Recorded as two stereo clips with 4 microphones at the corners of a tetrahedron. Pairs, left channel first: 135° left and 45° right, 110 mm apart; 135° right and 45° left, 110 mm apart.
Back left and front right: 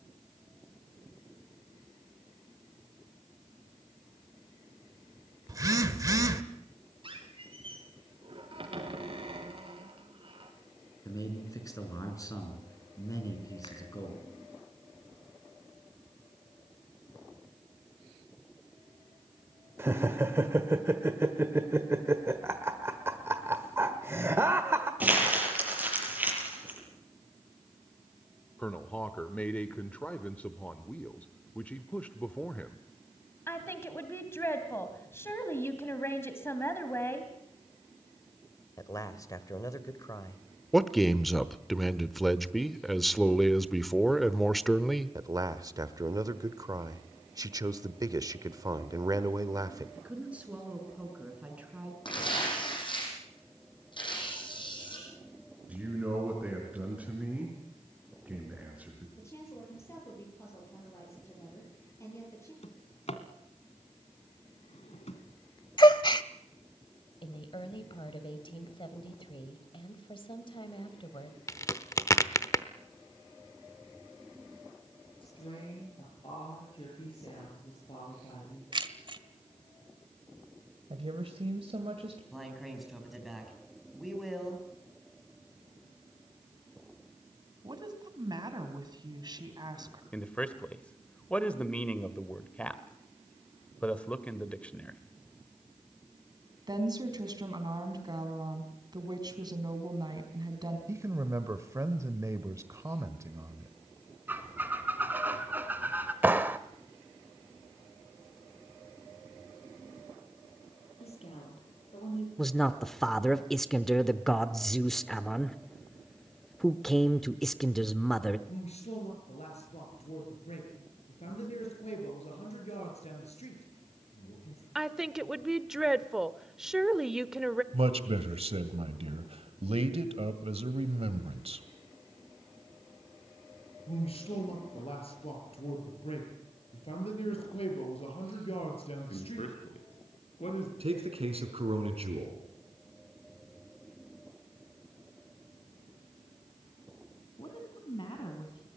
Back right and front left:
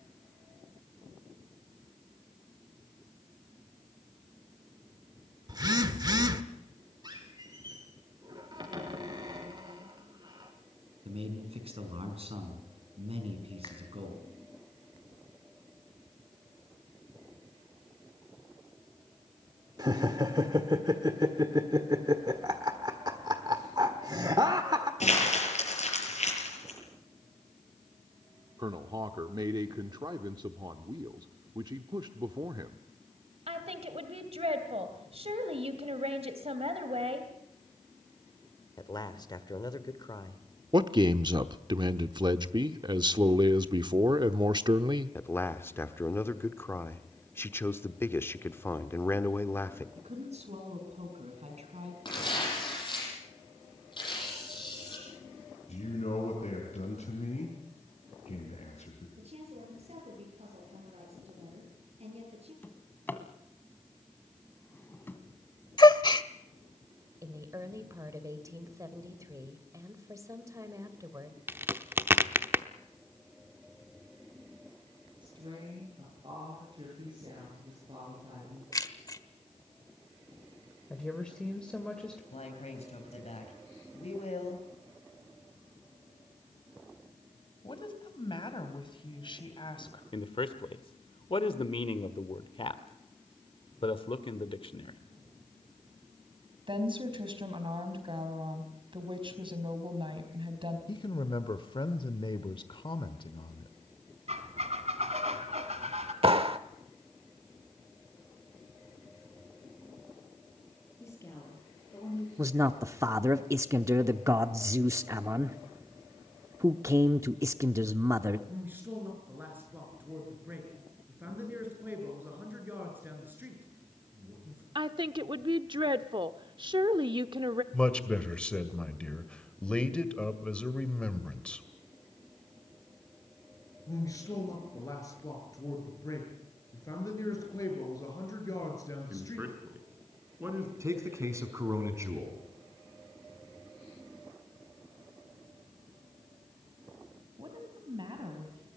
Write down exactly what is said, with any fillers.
The maiden fixed a large sum, many pieces of gold. Colonel Hawker made a contrivance upon wheels, which he pushed before him. I think it would be dreadful. Surely you can arrange it some other way. At last, after another good cry. What game's up? Demanded Fledgeby, as slowly as before and more sternly. At last, after another good cry, she chose the biggest she could find and ran away laughing. I couldn't swallow a poker if I tried. Do you know what they have done to me? Came to answer. The Chancellor himself would be puzzled to analyze such a matter, and yet the Chancellor... In the early part of eighteen seventy-three, and for some time afterward... Strain of all turkey sounds disqualifying. Have you ever seen so much as... Flying cranes to open the back. We will... What is the matter with you, she asked. In the first place, what is the meaning of the word cat? Let us look in the dictionary. Then Sir Tristram unarmed Galeron, the which was a noble knight and had done... He can remember friends and neighbors commenting on it. Was not the father of Iskander the god Zeus Ammon, who came to Iskander's mother and stole up the last rock toward the brink. We found the nearest pueblo was a hundred yards down the street. I think it would be dreadful. Surely you can arrange... Much better said, my dear. Laid it up as a remembrance. When we stole up the last block toward the brink, we found the nearest pueblo was a hundred yards down the street. What is... Take the case of Corona Jewel. What is the matter with you?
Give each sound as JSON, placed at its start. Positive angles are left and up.
{"t": 5.5, "sound": "a phone buzzing", "azimuth_deg": 5, "distance_m": 1.2}
{"t": 7.0, "sound": "a squeak", "azimuth_deg": -5, "distance_m": 4.0}
{"t": 11.1, "sound": "a man speaking", "azimuth_deg": 75, "distance_m": 5.5}
{"t": 13.6, "sound": "a finger snap", "azimuth_deg": 175, "distance_m": 3.5}
{"t": 19.8, "sound": "laughter", "azimuth_deg": 10, "distance_m": 1.4}
{"t": 25.0, "sound": "crumpling", "azimuth_deg": -120, "distance_m": 6.5}
{"t": 28.6, "sound": "a man speaking", "azimuth_deg": 65, "distance_m": 0.9}
{"t": 33.5, "sound": "a woman speaking", "azimuth_deg": 70, "distance_m": 2.5}
{"t": 38.8, "sound": "a man speaking", "azimuth_deg": -175, "distance_m": 1.7}
{"t": 40.7, "sound": "a man speaking", "azimuth_deg": 45, "distance_m": 0.9}
{"t": 45.1, "sound": "a man speaking", "azimuth_deg": -75, "distance_m": 1.2}
{"t": 50.0, "sound": "a woman speaking", "azimuth_deg": 35, "distance_m": 6.0}
{"t": 52.0, "sound": "tearing paper", "azimuth_deg": 180, "distance_m": 8.0}
{"t": 55.7, "sound": "a man speaking", "azimuth_deg": -125, "distance_m": 5.5}
{"t": 59.2, "sound": "a woman speaking", "azimuth_deg": 70, "distance_m": 9.5}
{"t": 62.6, "sound": "a drawer", "azimuth_deg": 155, "distance_m": 1.8}
{"t": 65.8, "sound": "a gasp", "azimuth_deg": 180, "distance_m": 1.0}
{"t": 67.2, "sound": "a woman speaking", "azimuth_deg": 105, "distance_m": 2.5}
{"t": 71.5, "sound": "a crack", "azimuth_deg": 100, "distance_m": 0.8}
{"t": 75.2, "sound": "a woman speaking", "azimuth_deg": 95, "distance_m": 8.0}
{"t": 78.7, "sound": "keys jangling", "azimuth_deg": -80, "distance_m": 1.3}
{"t": 80.9, "sound": "a woman speaking", "azimuth_deg": -55, "distance_m": 2.5}
{"t": 82.3, "sound": "a man speaking", "azimuth_deg": -135, "distance_m": 4.0}
{"t": 87.6, "sound": "a woman speaking", "azimuth_deg": -95, "distance_m": 3.5}
{"t": 90.1, "sound": "a man speaking", "azimuth_deg": -150, "distance_m": 1.6}
{"t": 96.7, "sound": "a woman speaking", "azimuth_deg": 5, "distance_m": 4.0}
{"t": 100.9, "sound": "a man speaking", "azimuth_deg": -100, "distance_m": 1.3}
{"t": 104.3, "sound": "a squeak", "azimuth_deg": 30, "distance_m": 1.9}
{"t": 106.2, "sound": "a clap", "azimuth_deg": 25, "distance_m": 1.0}
{"t": 111.0, "sound": "a woman speaking", "azimuth_deg": 160, "distance_m": 9.5}
{"t": 112.4, "sound": "a man speaking", "azimuth_deg": 50, "distance_m": 0.8}
{"t": 118.5, "sound": "a man speaking", "azimuth_deg": 120, "distance_m": 8.0}
{"t": 124.8, "sound": "a woman speaking", "azimuth_deg": 40, "distance_m": 0.9}
{"t": 127.7, "sound": "a man speaking", "azimuth_deg": -55, "distance_m": 2.0}
{"t": 133.9, "sound": "a man speaking", "azimuth_deg": 165, "distance_m": 7.0}
{"t": 139.1, "sound": "a man speaking", "azimuth_deg": 115, "distance_m": 5.5}
{"t": 140.8, "sound": "a man speaking", "azimuth_deg": -20, "distance_m": 4.5}
{"t": 147.4, "sound": "a woman speaking", "azimuth_deg": 90, "distance_m": 3.0}